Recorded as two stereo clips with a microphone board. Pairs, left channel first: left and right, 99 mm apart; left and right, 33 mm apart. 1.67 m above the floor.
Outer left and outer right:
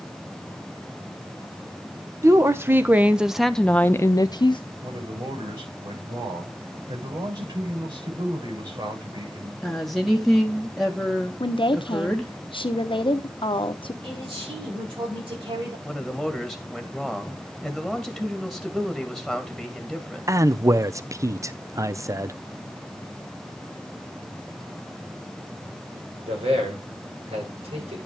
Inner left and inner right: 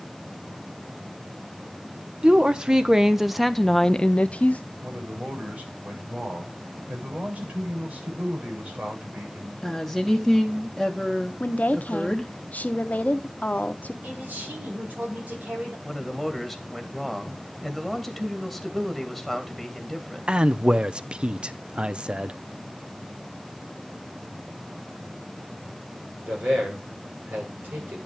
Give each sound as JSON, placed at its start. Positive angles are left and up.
{"t": 2.2, "sound": "a woman speaking", "side_deg": -30, "distance_m": 1.1}
{"t": 4.8, "sound": "a man speaking", "side_deg": -50, "distance_m": 7.5}
{"t": 9.6, "sound": "a woman speaking", "side_deg": 0, "distance_m": 1.2}
{"t": 11.4, "sound": "a woman speaking", "side_deg": 55, "distance_m": 1.0}
{"t": 14.0, "sound": "a man speaking", "side_deg": -55, "distance_m": 8.0}
{"t": 15.8, "sound": "a man speaking", "side_deg": 0, "distance_m": 2.0}
{"t": 20.3, "sound": "a man speaking", "side_deg": -30, "distance_m": 0.6}
{"t": 26.3, "sound": "a man speaking", "side_deg": -80, "distance_m": 7.5}